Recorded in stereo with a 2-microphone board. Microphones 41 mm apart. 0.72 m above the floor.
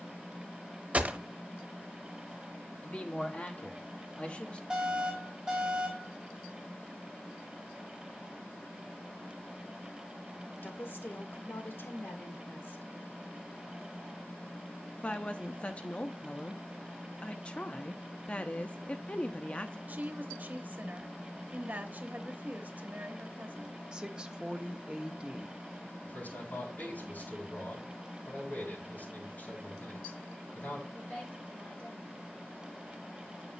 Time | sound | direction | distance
0.9 | a gunshot | 40° right (ahead or behind) | 0.7 m
2.8 | a man speaking | 30° left (ahead or behind) | 1.1 m
4.7 | an alarm | 15° right (ahead or behind) | 3.5 m
10.6 | a woman speaking | 70° left (ahead or behind) | 1.8 m
15.0 | a woman speaking | 30° left (ahead or behind) | 0.5 m
19.9 | a woman speaking | 45° right (ahead or behind) | 0.9 m
23.9 | a woman speaking | 20° right (ahead or behind) | 0.8 m
26.0 | a man speaking | 50° left (ahead or behind) | 4.5 m
30.9 | a woman speaking | 30° left (ahead or behind) | 3.5 m